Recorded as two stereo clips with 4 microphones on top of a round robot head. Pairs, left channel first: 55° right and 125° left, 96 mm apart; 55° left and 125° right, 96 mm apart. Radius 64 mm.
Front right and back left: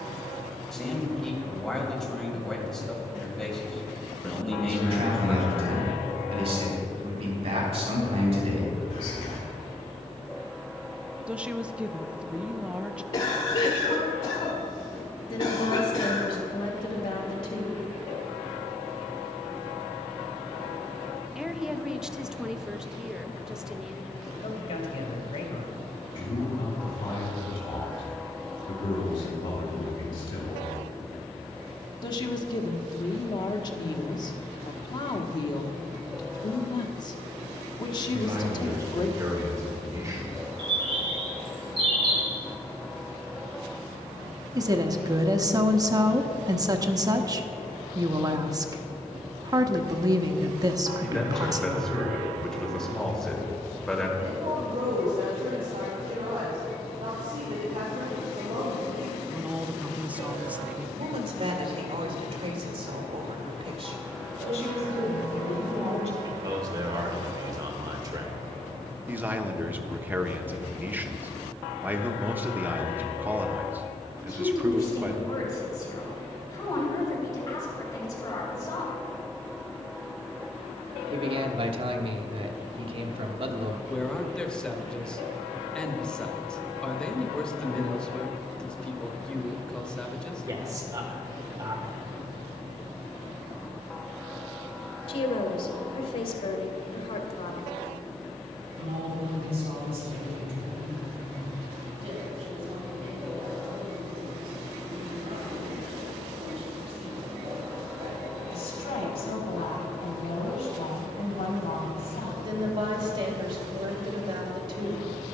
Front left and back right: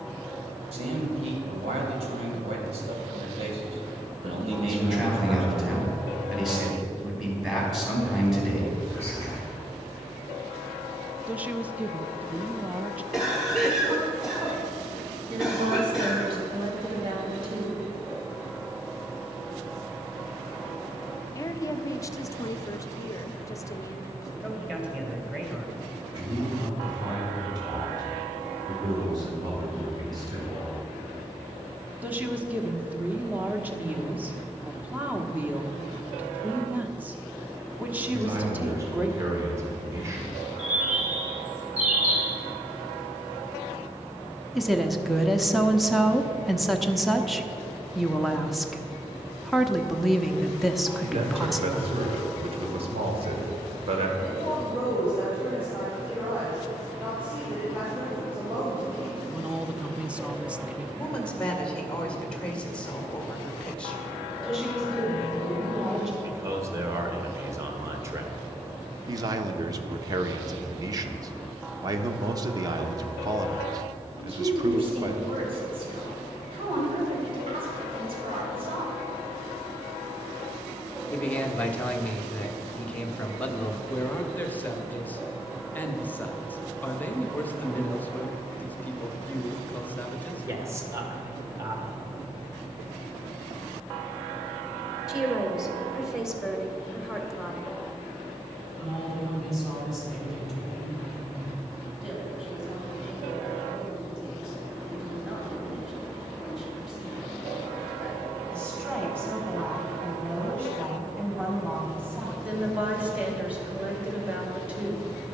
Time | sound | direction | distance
0.7 | a man speaking | 140° right | 2.5 m
4.6 | a man speaking | 145° left | 4 m
8.9 | whispering | 65° right | 2.5 m
11.3 | a woman speaking | 175° right | 0.6 m
13.1 | a cough | 45° right | 1.5 m
15.3 | a woman speaking | 90° right | 3 m
21.4 | a woman speaking | 50° left | 0.8 m
24.4 | a man speaking | 50° right | 2.5 m
26.1 | a man speaking | 85° right | 1.9 m
32.0 | a woman speaking | 60° right | 1.2 m
38.1 | a man speaking | straight behind | 2.0 m
40.6 | a bird | 155° left | 2.5 m
44.5 | a woman speaking | 145° left | 0.9 m
51.0 | a man speaking | 135° right | 2 m
54.2 | a woman speaking | 160° left | 2.5 m
59.3 | a man speaking | 175° left | 0.7 m
61.0 | a woman speaking | 130° left | 2 m
64.4 | a woman speaking | 50° right | 4.5 m
66.2 | a man speaking | 175° left | 1.7 m
69.1 | a man speaking | 165° right | 1.0 m
74.2 | a woman speaking | 105° right | 3.5 m
81.1 | a man speaking | 125° left | 1.2 m
83.9 | a man speaking | 15° left | 1.0 m
90.4 | a man speaking | 175° left | 1.9 m
95.1 | a woman speaking | 45° right | 1.7 m
98.7 | a man speaking | 145° left | 4.5 m
102.0 | a woman speaking | 150° left | 3.5 m
108.5 | a woman speaking | 55° right | 4.5 m
112.4 | a woman speaking | 160° left | 2.5 m